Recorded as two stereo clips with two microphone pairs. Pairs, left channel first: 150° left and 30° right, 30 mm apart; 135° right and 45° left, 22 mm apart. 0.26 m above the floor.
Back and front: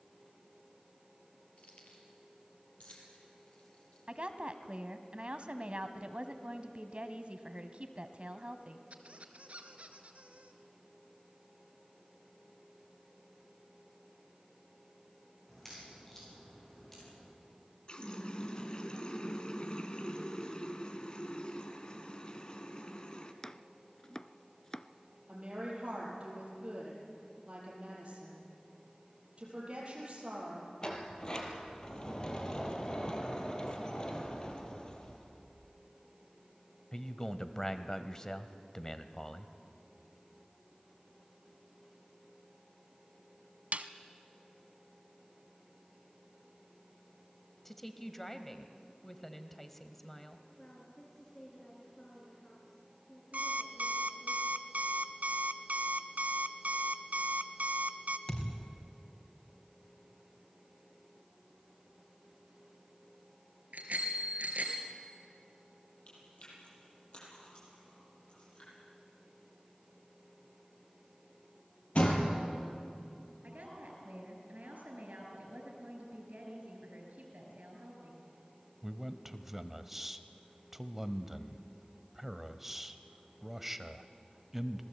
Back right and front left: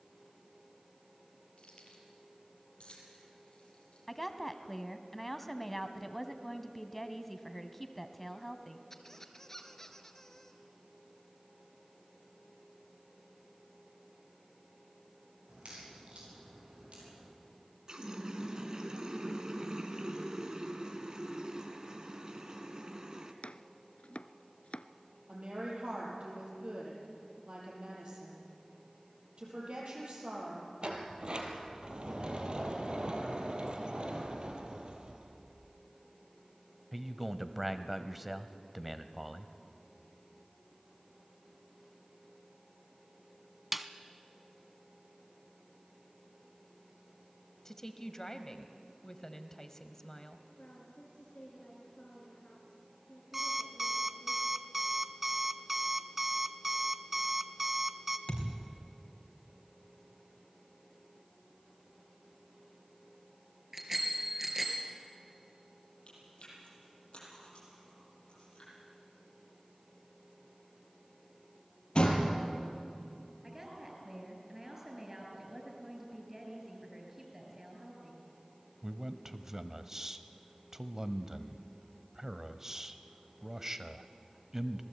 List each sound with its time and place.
1.6 s keys jangling: 170° right, 4 m
4.1 s a woman speaking: 55° right, 1.5 m
8.9 s a squeak: 65° right, 1.8 m
15.5 s a crack: 70° left, 8.5 m
17.9 s a running tap: 95° left, 1.6 m
23.4 s chopping: 145° right, 0.6 m
25.3 s a woman speaking: 20° left, 7 m
30.8 s a sliding door: 90° left, 2.5 m
36.9 s a man speaking: 125° left, 1.1 m
43.7 s a snare drum: 35° right, 0.9 m
47.6 s a woman speaking: 145° right, 1.4 m
50.6 s a woman speaking: 155° right, 4 m
53.3 s an alarm clock: 30° right, 1.0 m
58.3 s a thud: 160° right, 5.5 m
63.7 s a bicycle bell: 25° right, 3.5 m
66.1 s chewing: 175° right, 10 m
72.0 s a door slam: 175° right, 4 m
73.4 s a woman speaking: 25° right, 5 m
78.8 s a man speaking: 30° left, 1.0 m